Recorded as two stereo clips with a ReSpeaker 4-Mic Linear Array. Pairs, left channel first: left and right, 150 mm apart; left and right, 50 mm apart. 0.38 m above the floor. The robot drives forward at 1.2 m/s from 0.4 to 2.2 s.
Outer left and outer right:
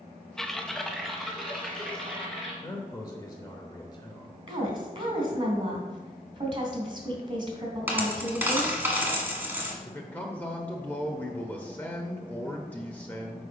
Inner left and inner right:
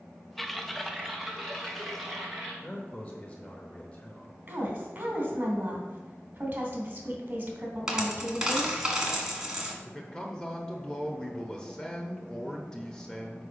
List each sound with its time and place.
0.4 s typing on a keyboard: 5° left (ahead or behind), 0.5 m; by 2.5 s centre (ahead or behind), 2.5 m
2.6 s a man speaking: 25° left (ahead or behind), 1.0 m
4.5 s a woman speaking: 35° right (ahead or behind), 2.5 m
7.9 s a dropped coin: 15° right (ahead or behind), 1.6 m
9.8 s a man speaking: 10° left (ahead or behind), 0.8 m